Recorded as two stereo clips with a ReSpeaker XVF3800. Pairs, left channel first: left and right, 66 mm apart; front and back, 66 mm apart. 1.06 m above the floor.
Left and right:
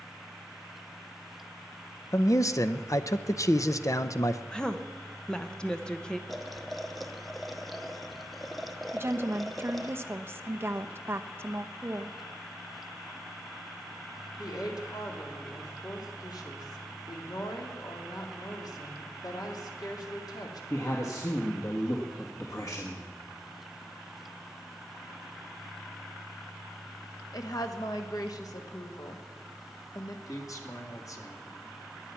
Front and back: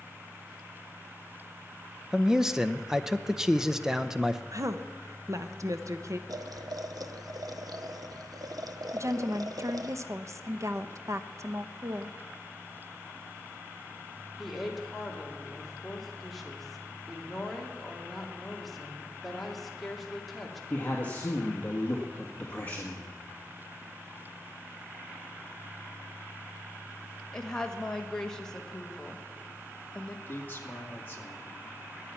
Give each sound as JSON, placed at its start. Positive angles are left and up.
{"t": 2.1, "sound": "a man speaking", "azimuth_deg": 100, "distance_m": 0.7}
{"t": 4.5, "sound": "a woman speaking", "azimuth_deg": 165, "distance_m": 1.0}
{"t": 6.3, "sound": "boiling", "azimuth_deg": 180, "distance_m": 0.7}
{"t": 8.9, "sound": "a woman speaking", "azimuth_deg": -140, "distance_m": 0.8}
{"t": 14.4, "sound": "a woman speaking", "azimuth_deg": 90, "distance_m": 2.5}
{"t": 20.7, "sound": "a man speaking", "azimuth_deg": 60, "distance_m": 1.7}
{"t": 27.3, "sound": "a woman speaking", "azimuth_deg": 80, "distance_m": 1.5}
{"t": 30.3, "sound": "a man speaking", "azimuth_deg": 55, "distance_m": 2.0}